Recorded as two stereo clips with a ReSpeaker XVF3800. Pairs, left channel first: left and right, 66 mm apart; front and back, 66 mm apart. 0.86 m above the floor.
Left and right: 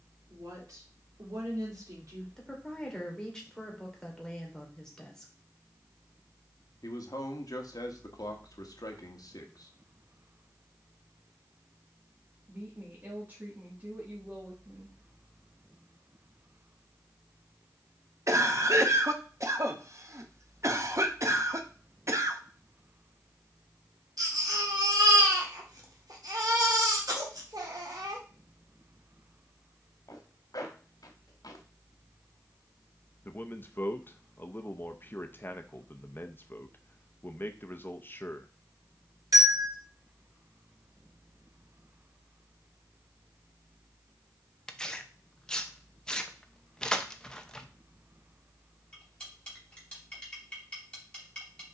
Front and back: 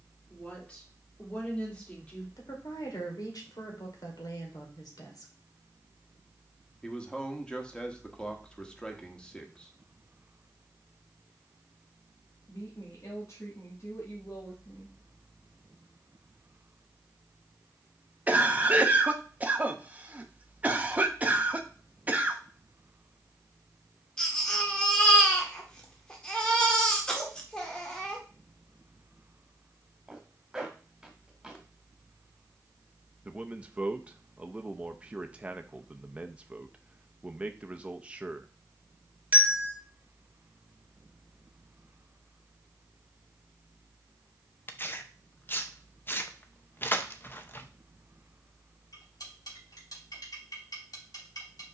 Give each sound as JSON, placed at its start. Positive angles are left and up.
{"t": 0.3, "sound": "a woman speaking", "azimuth_deg": -70, "distance_m": 3.0}
{"t": 2.4, "sound": "a woman speaking", "azimuth_deg": 10, "distance_m": 2.5}
{"t": 6.8, "sound": "a man speaking", "azimuth_deg": 75, "distance_m": 1.2}
{"t": 12.5, "sound": "a woman speaking", "azimuth_deg": -35, "distance_m": 1.9}
{"t": 18.3, "sound": "a cough", "azimuth_deg": -115, "distance_m": 1.0}
{"t": 24.2, "sound": "a baby crying", "azimuth_deg": -75, "distance_m": 1.8}
{"t": 30.1, "sound": "a zipper", "azimuth_deg": 100, "distance_m": 1.6}
{"t": 33.2, "sound": "a man speaking", "azimuth_deg": 120, "distance_m": 0.7}
{"t": 39.3, "sound": "a bell", "azimuth_deg": -115, "distance_m": 1.7}
{"t": 44.7, "sound": "tearing paper", "azimuth_deg": 20, "distance_m": 0.7}
{"t": 48.9, "sound": "cutlery clinking", "azimuth_deg": 15, "distance_m": 3.0}